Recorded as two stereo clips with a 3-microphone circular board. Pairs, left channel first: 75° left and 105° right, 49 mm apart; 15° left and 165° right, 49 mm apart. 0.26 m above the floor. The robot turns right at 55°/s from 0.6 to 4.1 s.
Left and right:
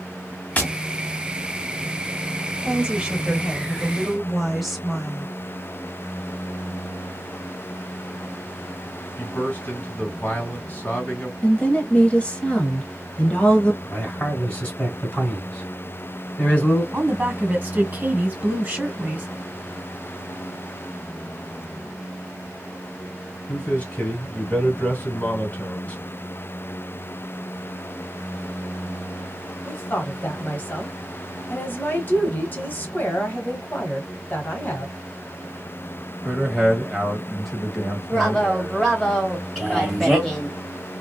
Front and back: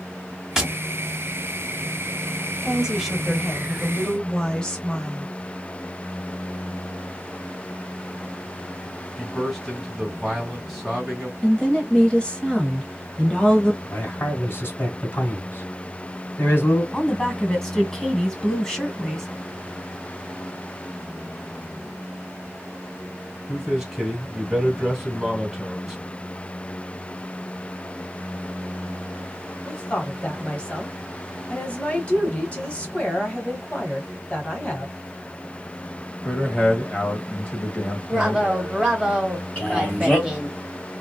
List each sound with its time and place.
0.6 s tapping: 120° left, 0.9 m
2.6 s a woman speaking: 110° right, 1.1 m; by 5.3 s 30° right, 1.1 m
9.2 s a man speaking: 100° left, 1.9 m
11.4 s a woman speaking: 55° left, 1.0 m
13.8 s a man speaking: 10° left, 2.0 m
16.9 s a woman speaking: 60° right, 1.6 m
23.5 s a man speaking: 110° left, 2 m
29.6 s a woman speaking: 65° left, 1.2 m
36.2 s a man speaking: 5° right, 0.9 m
38.1 s a woman speaking: 130° left, 1.5 m
39.5 s a man speaking: 10° right, 1.3 m